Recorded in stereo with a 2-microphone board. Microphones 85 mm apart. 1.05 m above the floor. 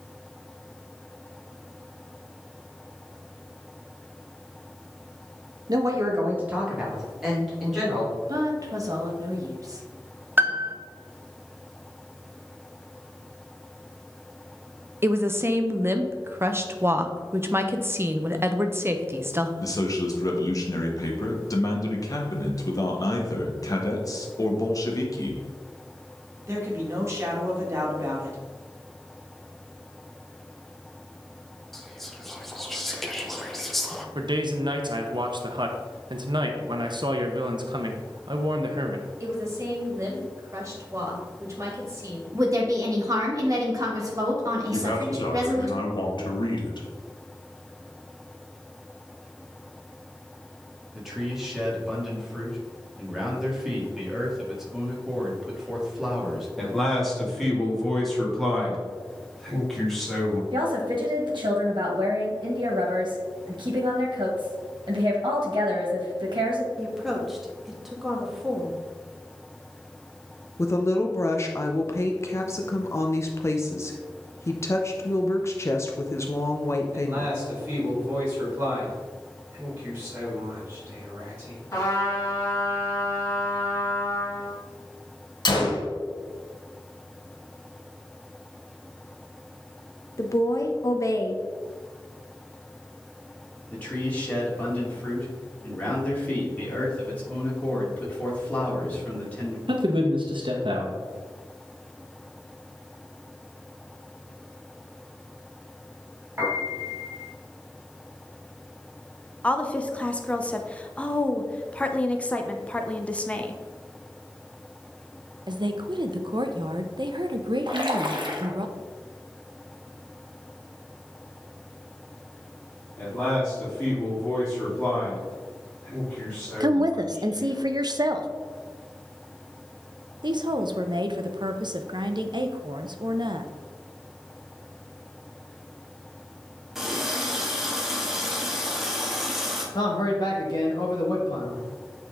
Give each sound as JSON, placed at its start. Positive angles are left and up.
{"t": 5.7, "sound": "a man speaking", "side_deg": -50, "distance_m": 1.2}
{"t": 8.3, "sound": "a woman speaking", "side_deg": -40, "distance_m": 1.2}
{"t": 10.4, "sound": "a piano", "side_deg": -25, "distance_m": 0.8}
{"t": 15.0, "sound": "a woman speaking", "side_deg": -30, "distance_m": 0.6}
{"t": 19.6, "sound": "a man speaking", "side_deg": 45, "distance_m": 1.2}
{"t": 26.5, "sound": "a man speaking", "side_deg": -30, "distance_m": 1.9}
{"t": 31.7, "sound": "whispering", "side_deg": 5, "distance_m": 0.8}
{"t": 34.1, "sound": "a man speaking", "side_deg": -60, "distance_m": 0.7}
{"t": 39.2, "sound": "a woman speaking", "side_deg": -35, "distance_m": 2.0}
{"t": 42.3, "sound": "a woman speaking", "side_deg": -40, "distance_m": 1.5}
{"t": 44.7, "sound": "a man speaking", "side_deg": 65, "distance_m": 1.5}
{"t": 50.9, "sound": "a man speaking", "side_deg": -5, "distance_m": 1.9}
{"t": 56.6, "sound": "a man speaking", "side_deg": 0, "distance_m": 2.0}
{"t": 60.5, "sound": "a woman speaking", "side_deg": -60, "distance_m": 1.6}
{"t": 66.8, "sound": "a woman speaking", "side_deg": -5, "distance_m": 1.5}
{"t": 70.6, "sound": "a woman speaking", "side_deg": 35, "distance_m": 0.6}
{"t": 76.9, "sound": "a man speaking", "side_deg": -20, "distance_m": 3.0}
{"t": 81.7, "sound": "a trumpet", "side_deg": 35, "distance_m": 2.0}
{"t": 85.5, "sound": "a gunshot", "side_deg": 60, "distance_m": 1.3}
{"t": 90.2, "sound": "a woman speaking", "side_deg": 40, "distance_m": 0.7}
{"t": 93.7, "sound": "a man speaking", "side_deg": 20, "distance_m": 2.5}
{"t": 99.7, "sound": "a man speaking", "side_deg": -75, "distance_m": 0.9}
{"t": 106.4, "sound": "a piano", "side_deg": -25, "distance_m": 3.0}
{"t": 109.4, "sound": "a woman speaking", "side_deg": 15, "distance_m": 0.6}
{"t": 115.5, "sound": "a woman speaking", "side_deg": -60, "distance_m": 0.6}
{"t": 117.7, "sound": "a splash", "side_deg": -65, "distance_m": 1.1}
{"t": 123.0, "sound": "a man speaking", "side_deg": 15, "distance_m": 3.0}
{"t": 126.6, "sound": "a woman speaking", "side_deg": -55, "distance_m": 0.5}
{"t": 130.2, "sound": "a woman speaking", "side_deg": -60, "distance_m": 0.6}
{"t": 136.8, "sound": "a running tap", "side_deg": -5, "distance_m": 1.1}
{"t": 139.8, "sound": "a man speaking", "side_deg": 55, "distance_m": 1.0}